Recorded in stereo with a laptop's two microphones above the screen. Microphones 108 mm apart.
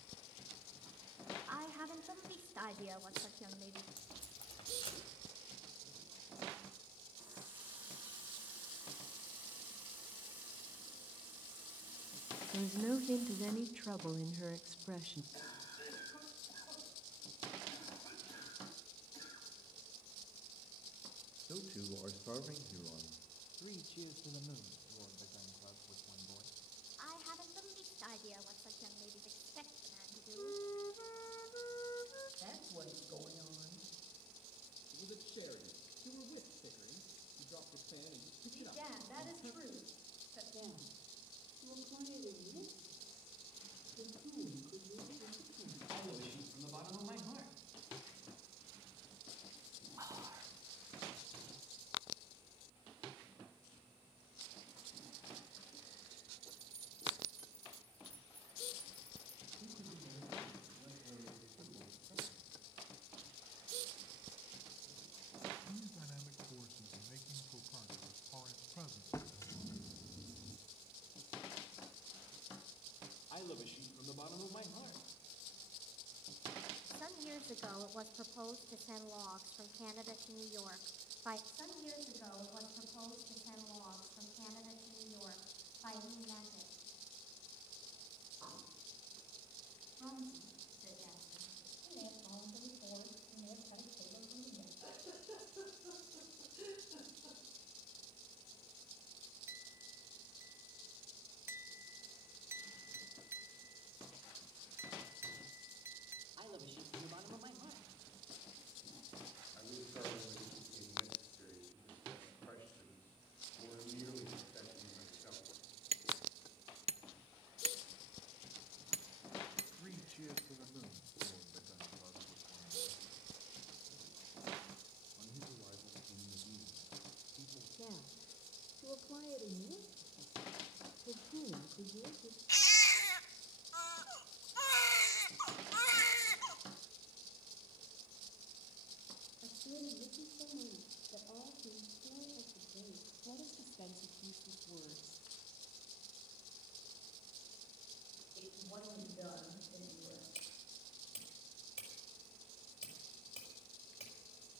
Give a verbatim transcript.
I haven't the least idea what such young lady. There's no hint of any trouble in her expression. So too are starving Huron. Three cheers to the moon, roared the gun club with one boy. I haven't the least idea what such young ladies expect a man to do. That's what is going on. It was at Sheridan. You were with Pickering. You dropped your fan and you picked it up. Yeah, that is true. But down. Your client is this. Then whom could you be? I wish you from the bottom of my heart. I love a sheep from the bottom of my heart. Some years ago, it was proposed to send logs from Canada to New York. By some years ago, it was proposed to send logs from Canada to New York by Atlantic. Handsome, said Jackson. He had gone to the port and had cut a table from the deck. I love a sheep from the bottom of my heart. I really started with in mystery questions or merely expecting myself. Three cheers to the moon, roared the gun club with one boy. On his arrival in Medina, people gasped to apply it in this. To whom could you assist? Looking so much that all seems still as the day. Let us dispense with useless words. It's what you've done in the world.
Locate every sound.
1.5 s a woman speaking: 20° right (ahead or behind), 1.7 m
4.0 s tape being pulled: 50° left (ahead or behind), 5 m
7.1 s a running tap: 15° right (ahead or behind), 5 m
12.5 s a woman speaking: 5° right (ahead or behind), 0.5 m
15.3 s a cough: 30° left (ahead or behind), 6 m
21.5 s a man speaking: 10° left (ahead or behind), 1.2 m
23.6 s a man speaking: 55° left (ahead or behind), 0.7 m
27.0 s a woman speaking: 5° left (ahead or behind), 1.4 m
30.4 s a flute: 35° left (ahead or behind), 0.7 m
32.4 s a woman speaking: 15° right (ahead or behind), 5 m
34.9 s a man speaking: 55° left (ahead or behind), 1.8 m
38.5 s a woman speaking: centre (ahead or behind), 6 m
40.5 s a woman speaking: 60° right (ahead or behind), 3 m
45.9 s a man speaking: 10° right (ahead or behind), 7 m
50.0 s whispering: 30° right (ahead or behind), 0.6 m
56.5 s keys jangling: 70° left (ahead or behind), 2 m
59.6 s a man speaking: 25° right (ahead or behind), 4.5 m
65.6 s a man speaking: 10° left (ahead or behind), 0.8 m
69.1 s a drawer: 30° left (ahead or behind), 0.5 m
73.3 s a man speaking: 65° left (ahead or behind), 1.7 m
76.9 s a woman speaking: 10° right (ahead or behind), 1.4 m
81.5 s a woman speaking: 20° left (ahead or behind), 6 m
88.4 s a bird: 5° right (ahead or behind), 6 m
90.0 s a woman speaking: 5° left (ahead or behind), 8 m
91.8 s a woman speaking: 80° left, 4.5 m
94.8 s a giggle: 10° right (ahead or behind), 9 m
99.5 s a clink: 25° right (ahead or behind), 0.9 m
106.4 s a man speaking: 50° right (ahead or behind), 2.5 m
109.5 s a man speaking: 20° left (ahead or behind), 7.5 m
115.9 s hammering: 75° right (ahead or behind), 0.6 m
119.8 s a man speaking: centre (ahead or behind), 1.3 m
125.2 s a man speaking: 60° right (ahead or behind), 1.4 m
127.8 s a woman speaking: 30° left (ahead or behind), 0.7 m
132.5 s a baby crying: 30° left (ahead or behind), 0.8 m
139.4 s a woman speaking: 60° left (ahead or behind), 1.3 m
143.2 s a woman speaking: 65° left (ahead or behind), 1.6 m
148.3 s a woman speaking: 40° left (ahead or behind), 6 m
150.3 s hammering: 75° left (ahead or behind), 5 m